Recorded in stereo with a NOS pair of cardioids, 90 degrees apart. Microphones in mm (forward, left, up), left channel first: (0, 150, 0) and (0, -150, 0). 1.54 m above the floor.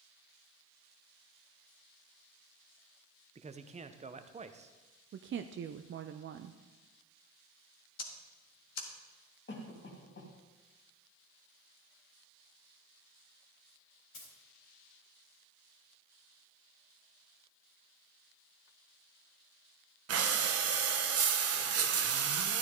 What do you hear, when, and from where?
3.4 s a man speaking: 20° right, 0.9 m
5.1 s a woman speaking: 40° right, 0.6 m
8.0 s ticking: 60° left, 1.9 m
9.5 s a cough: 40° left, 3 m
14.1 s a dropped coin: 65° left, 4 m
20.1 s breathing: 55° right, 1.2 m